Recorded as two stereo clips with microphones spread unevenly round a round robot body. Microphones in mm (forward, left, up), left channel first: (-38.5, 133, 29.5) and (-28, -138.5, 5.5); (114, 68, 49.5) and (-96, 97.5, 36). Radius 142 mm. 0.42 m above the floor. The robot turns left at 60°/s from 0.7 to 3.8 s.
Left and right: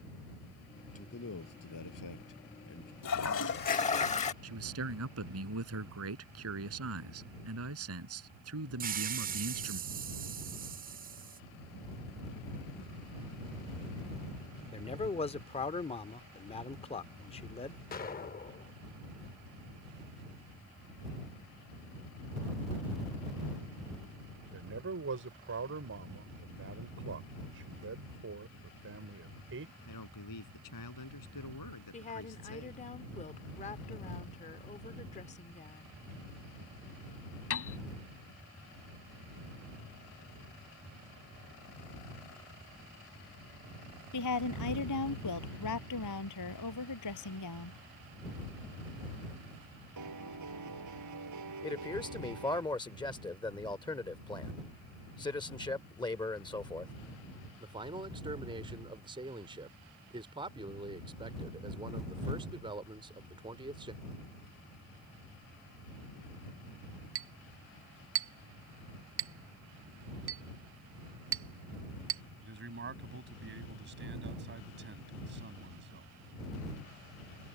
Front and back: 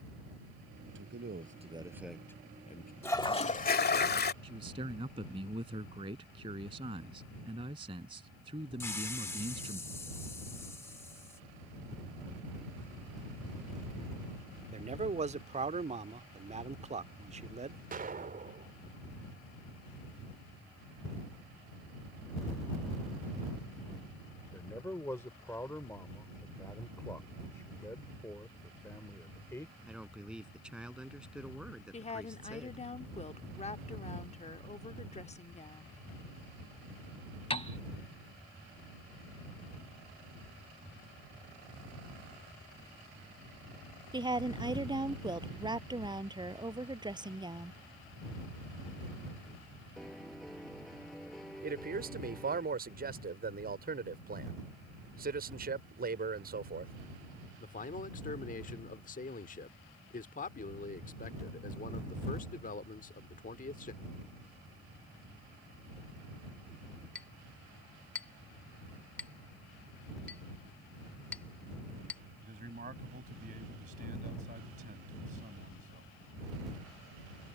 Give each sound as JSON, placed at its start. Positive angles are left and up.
{"t": 0.9, "sound": "a man speaking", "azimuth_deg": 155}
{"t": 3.0, "sound": "a toilet flushing", "azimuth_deg": 70}
{"t": 4.4, "sound": "a man speaking", "azimuth_deg": -120}
{"t": 8.8, "sound": "a hiss", "azimuth_deg": -85}
{"t": 14.7, "sound": "a man speaking", "azimuth_deg": 155}
{"t": 17.9, "sound": "an explosion", "azimuth_deg": 145}
{"t": 24.5, "sound": "a man speaking", "azimuth_deg": -85}
{"t": 29.9, "sound": "a man speaking", "azimuth_deg": 85}
{"t": 31.9, "sound": "a woman speaking", "azimuth_deg": 35}
{"t": 37.5, "sound": "a piano", "azimuth_deg": 55}
{"t": 44.1, "sound": "a woman speaking", "azimuth_deg": 105}
{"t": 50.0, "sound": "a piano", "azimuth_deg": -100}
{"t": 51.6, "sound": "a man speaking", "azimuth_deg": 165}
{"t": 57.6, "sound": "a man speaking", "azimuth_deg": -30}
{"t": 67.2, "sound": "a clink", "azimuth_deg": -95}
{"t": 72.4, "sound": "a man speaking", "azimuth_deg": -130}